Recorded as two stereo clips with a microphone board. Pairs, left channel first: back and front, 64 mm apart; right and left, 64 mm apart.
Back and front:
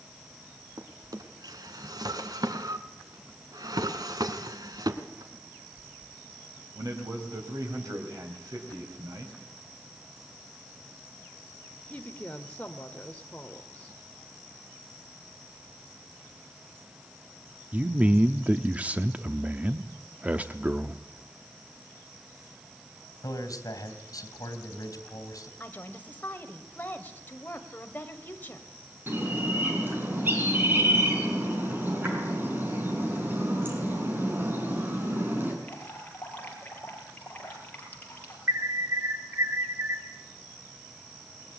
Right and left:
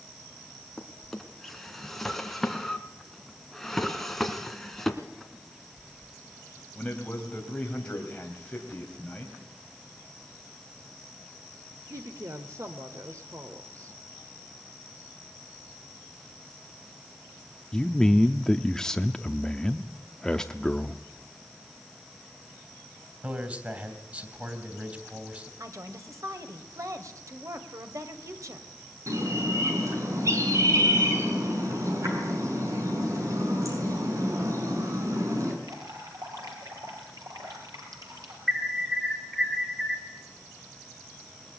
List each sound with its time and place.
0.8 s a drawer: 5° right, 1.7 m
6.8 s a man speaking: 20° right, 3.5 m
11.9 s a woman speaking: 115° left, 1.5 m
17.7 s a man speaking: 25° right, 0.8 m
23.2 s a man speaking: 155° left, 3.5 m
25.6 s a woman speaking: 120° left, 2 m
29.1 s a bird: 55° left, 6 m
35.6 s dripping: 115° left, 5.5 m
38.5 s an alarm: 5° left, 2.5 m